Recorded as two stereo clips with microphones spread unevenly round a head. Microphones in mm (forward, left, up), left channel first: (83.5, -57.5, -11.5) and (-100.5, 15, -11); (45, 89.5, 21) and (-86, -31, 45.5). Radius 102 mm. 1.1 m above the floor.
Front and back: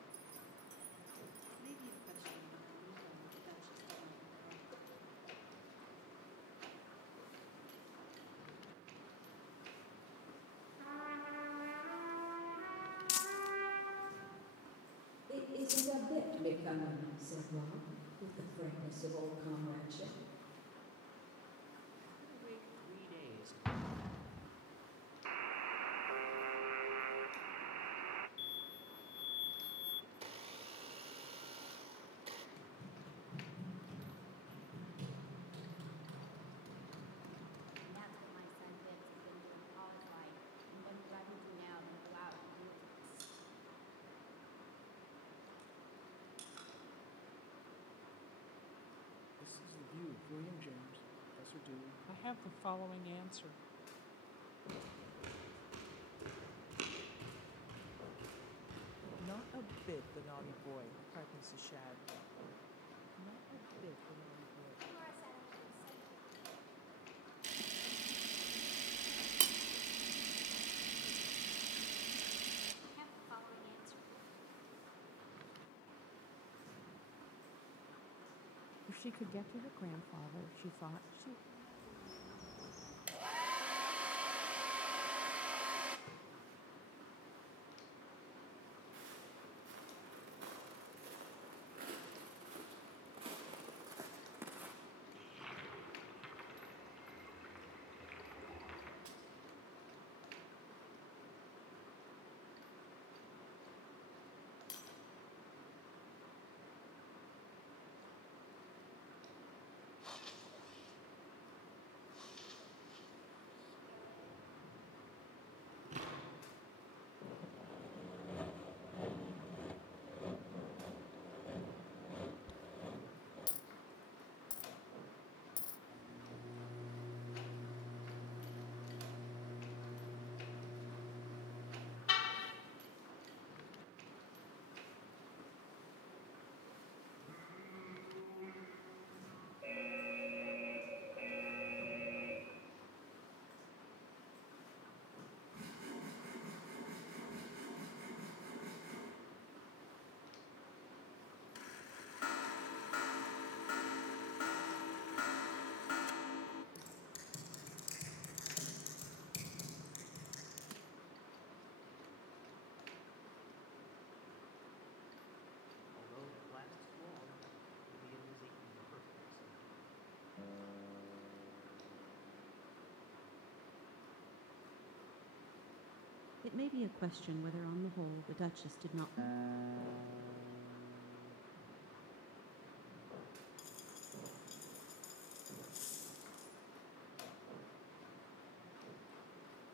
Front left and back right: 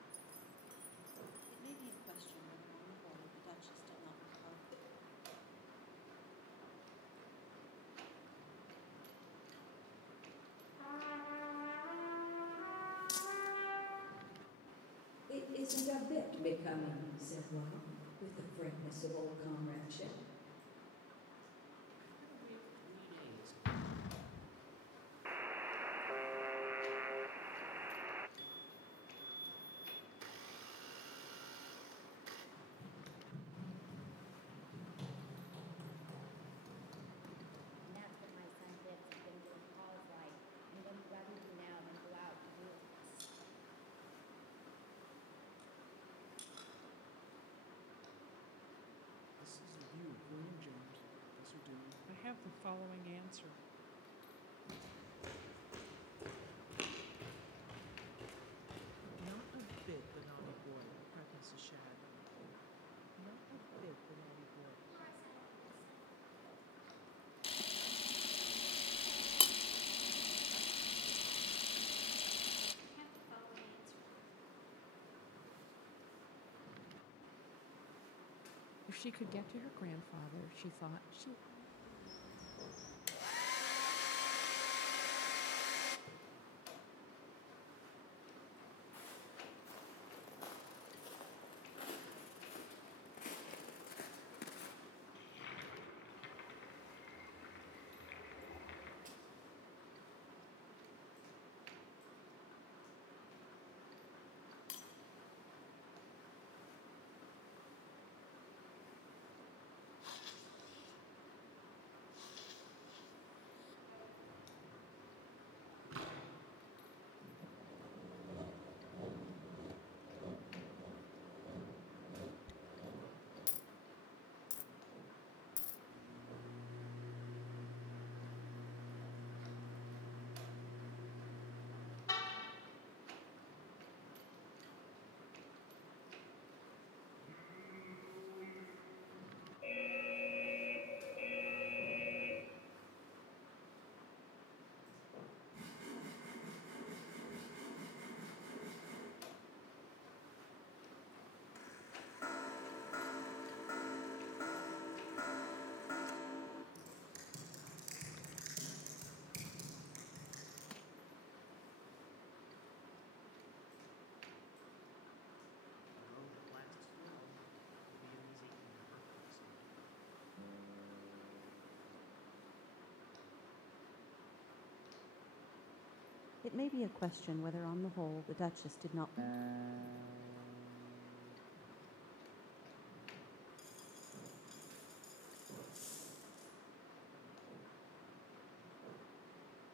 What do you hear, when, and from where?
0.1 s keys jangling: 165° left, 3 m; by 2.4 s 120° left, 1.9 m
1.5 s a woman speaking: 100° left, 3.5 m
4.7 s a cowbell: 55° left, 1.9 m
10.8 s a trumpet: 110° left, 5.5 m
13.1 s crumpling: 30° right, 1.1 m
15.3 s a woman speaking: 90° left, 5 m
22.0 s a man speaking: 150° right, 3.5 m
23.6 s an explosion: 65° left, 0.6 m
25.2 s a buzzer: 145° left, 0.6 m
28.4 s an explosion: 55° right, 0.7 m
30.1 s a blender: 140° right, 1.8 m
32.6 s running footsteps: straight ahead, 1.4 m; by 38.3 s 160° left, 3 m
37.9 s a woman speaking: 175° left, 1.7 m
43.0 s a pop: 155° left, 7.5 m
49.4 s a man speaking: 105° right, 1.3 m
52.1 s a woman speaking: 85° right, 0.8 m
54.7 s footsteps: 155° left, 5 m; by 60.1 s 130° left, 6.5 m
59.2 s a woman speaking: 100° right, 0.8 m
63.2 s a woman speaking: 160° right, 0.8 m
64.9 s a woman speaking: 100° right, 5 m
67.4 s a camera shutter: 100° left, 1.2 m
72.8 s a woman speaking: 10° right, 3.5 m
78.9 s a woman speaking: 55° left, 0.7 m
81.5 s a bird: 55° left, 4 m
83.1 s a hair dryer: 75° left, 1.3 m
86.1 s a splash: 5° left, 2.5 m
88.9 s footsteps: 125° left, 7 m; by 94.8 s 75° left, 4 m
95.2 s a toilet flushing: 70° left, 4 m
99.0 s a snare drum: 175° left, 5 m
104.7 s breaking glass: 50° left, 3.5 m
110.0 s breathing: 65° left, 1.8 m
113.9 s a drawer: 145° right, 6 m
117.4 s sawing: 100° right, 0.6 m
122.5 s a dropped coin: 40° left, 0.6 m
125.9 s a microwave: 130° right, 3 m
132.1 s a car horn: 35° right, 2 m
137.2 s singing: 175° left, 9.5 m
139.6 s an alarm: 80° left, 1.9 m
145.5 s sawing: 155° right, 9.5 m
151.6 s a chime: 35° right, 1.5 m
156.8 s typing on a keyboard: 85° right, 6.5 m
160.7 s crushing: 130° left, 0.7 m
165.9 s a man speaking: 60° left, 3 m
170.4 s a guitar: 95° right, 0.9 m
176.4 s a woman speaking: 115° left, 0.6 m
179.2 s a guitar: straight behind, 1.5 m
183.6 s a dropped coin: 45° right, 5 m